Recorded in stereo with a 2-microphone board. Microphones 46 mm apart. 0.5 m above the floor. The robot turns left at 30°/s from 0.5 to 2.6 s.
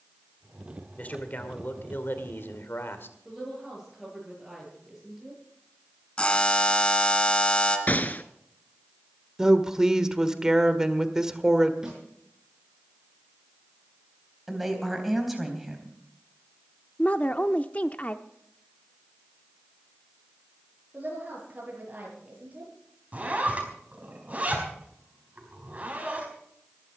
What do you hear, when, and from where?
1.0 s a man speaking: 135° left, 2 m; by 3.1 s 90° left, 2 m
3.2 s a woman speaking: 10° right (ahead or behind), 10 m
6.2 s a buzzer: 25° left (ahead or behind), 1.8 m
7.9 s a gunshot: 40° left (ahead or behind), 1.1 m
9.4 s a woman speaking: 15° right (ahead or behind), 1.5 m
11.8 s a snare drum: 15° right (ahead or behind), 6.5 m
14.5 s a woman speaking: 5° right (ahead or behind), 3.5 m
17.0 s a woman speaking: 30° left (ahead or behind), 0.7 m
20.9 s a woman speaking: 35° right (ahead or behind), 9 m
23.1 s a zipper: 30° right (ahead or behind), 4.5 m